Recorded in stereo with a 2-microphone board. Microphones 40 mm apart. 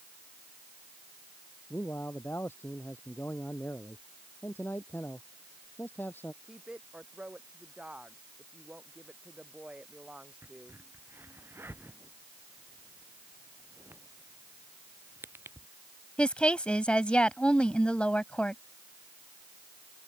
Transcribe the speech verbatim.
Meanwhile, the ballast scene has been going on merrily, and tonight Tenno must have some... Keep it or throw it to the dogs, if you won't give it to the boy it belongs to. His case is as yet only in the lower court.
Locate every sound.
1.7 s a man speaking: 70° left (ahead or behind); by 6.3 s 55° left (ahead or behind)
6.4 s a woman speaking: 25° right (ahead or behind)
10.4 s a crack: 65° right (ahead or behind)
16.2 s a woman speaking: 25° left (ahead or behind)